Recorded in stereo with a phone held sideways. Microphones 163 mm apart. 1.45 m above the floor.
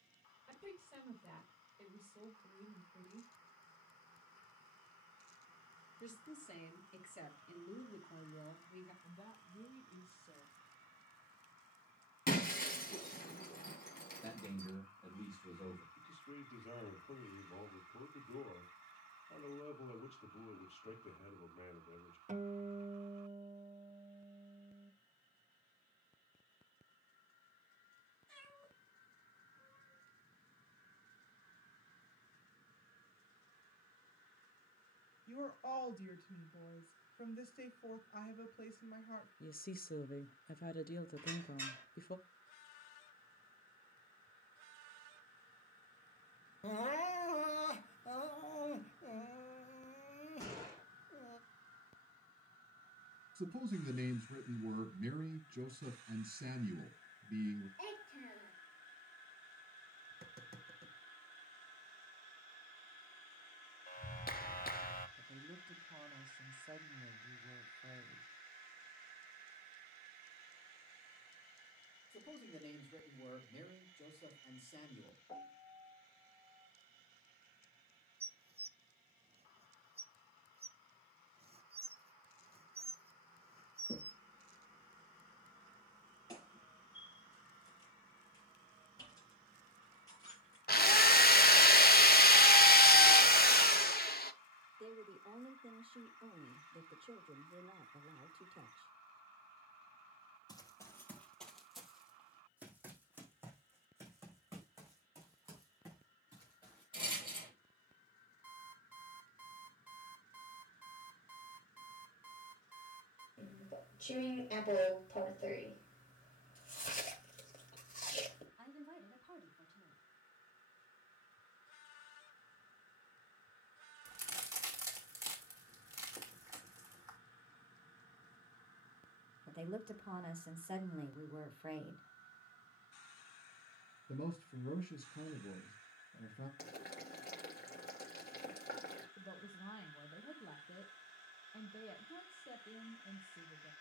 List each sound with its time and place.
0.5 s a woman speaking: 10° right (ahead or behind), 6.5 m
6.0 s a woman speaking: 50° left (ahead or behind), 2.5 m
9.0 s a woman speaking: 35° left (ahead or behind), 2 m
12.3 s breaking glass: 65° left (ahead or behind), 2.5 m
14.2 s a man speaking: 20° left (ahead or behind), 2.5 m
16.0 s a man speaking: 40° left (ahead or behind), 3.5 m
22.3 s a guitar: 50° right (ahead or behind), 0.6 m
28.3 s a cat meowing: 5° left (ahead or behind), 3.5 m
35.3 s a woman speaking: 70° left (ahead or behind), 1.3 m
39.4 s a woman speaking: 65° left (ahead or behind), 0.6 m
41.2 s a squeak: 10° right (ahead or behind), 3.5 m
46.6 s crying: 45° left (ahead or behind), 0.5 m
50.4 s a gunshot: 20° left (ahead or behind), 5 m
53.4 s a man speaking: 65° right (ahead or behind), 1.4 m
57.8 s a child speaking: 55° left (ahead or behind), 4 m
60.1 s tapping: 70° right (ahead or behind), 1.2 m
63.9 s a clap: 65° left (ahead or behind), 0.7 m
65.2 s a woman speaking: 30° right (ahead or behind), 1.4 m
72.1 s a man speaking: 35° left (ahead or behind), 4.5 m
75.3 s a piano: 10° left (ahead or behind), 7 m
78.2 s dishes clattering: 40° right (ahead or behind), 0.5 m
83.9 s a crack: 20° left (ahead or behind), 5 m
90.7 s a drill: 70° left (ahead or behind), 0.8 m
94.8 s a woman speaking: 35° right (ahead or behind), 1.0 m
100.5 s running footsteps: 25° left (ahead or behind), 1.5 m; by 106.8 s 20° right (ahead or behind), 7.5 m
106.9 s a rattle: 30° right (ahead or behind), 2.5 m
108.4 s an alarm clock: 10° right (ahead or behind), 3 m
113.4 s chewing: 55° left (ahead or behind), 2 m
118.6 s a woman speaking: 25° right (ahead or behind), 4 m
124.0 s a crack: 20° right (ahead or behind), 3 m
129.5 s a woman speaking: 35° right (ahead or behind), 2.0 m
134.1 s a man speaking: 75° left (ahead or behind), 1.8 m
136.6 s boiling: 70° left (ahead or behind), 1.5 m
139.2 s a woman speaking: 30° left (ahead or behind), 1.4 m